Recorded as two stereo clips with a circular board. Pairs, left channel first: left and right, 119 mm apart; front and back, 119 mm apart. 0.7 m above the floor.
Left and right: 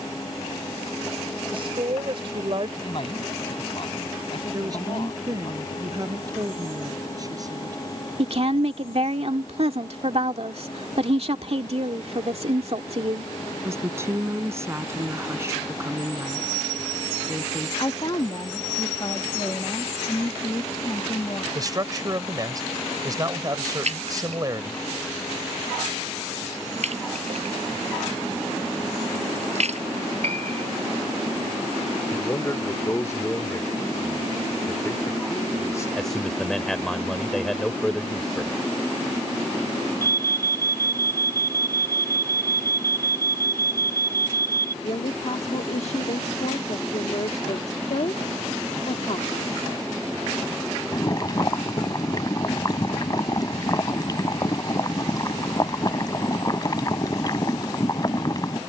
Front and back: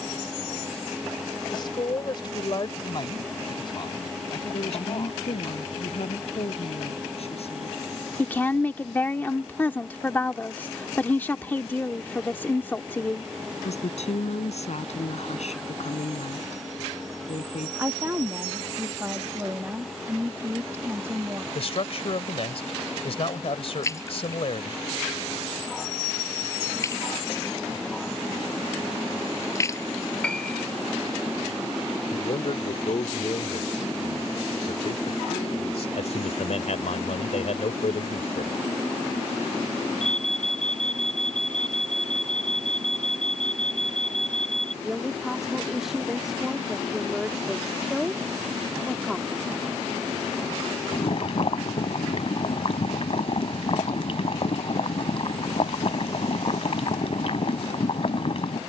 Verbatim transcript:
The score was too low for me at the time. I think there was one thing you haven't told me yet, she said. He can make it very unpleasant for Baldos, but he shall pay dearly for this insult to you. As the two men sat in the hush of the coming night, they faced... I found them, replied Lorna, and refused to answer more. The structure of the nest was not without a certain similarity. Wondered what those men had eaten, but they could freeze. As soon as the men had my money, they had no further use for it. The only possible issue they scored was to emerge as killed or caught.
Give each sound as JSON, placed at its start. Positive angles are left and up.
{"t": 1.5, "sound": "a woman speaking", "azimuth_deg": -50}
{"t": 2.8, "sound": "a man speaking", "azimuth_deg": 50}
{"t": 4.5, "sound": "a woman speaking", "azimuth_deg": -30}
{"t": 8.2, "sound": "a woman speaking", "azimuth_deg": -75}
{"t": 13.7, "sound": "a woman speaking", "azimuth_deg": -20}
{"t": 17.8, "sound": "a woman speaking", "azimuth_deg": 120}
{"t": 21.6, "sound": "a man speaking", "azimuth_deg": -35}
{"t": 23.8, "sound": "a splash", "azimuth_deg": -65}
{"t": 30.2, "sound": "a piano", "azimuth_deg": -80}
{"t": 32.1, "sound": "a man speaking", "azimuth_deg": 25}
{"t": 36.0, "sound": "a man speaking", "azimuth_deg": 5}
{"t": 40.0, "sound": "an alarm", "azimuth_deg": 80}
{"t": 44.8, "sound": "a woman speaking", "azimuth_deg": 95}
{"t": 50.9, "sound": "boiling", "azimuth_deg": 35}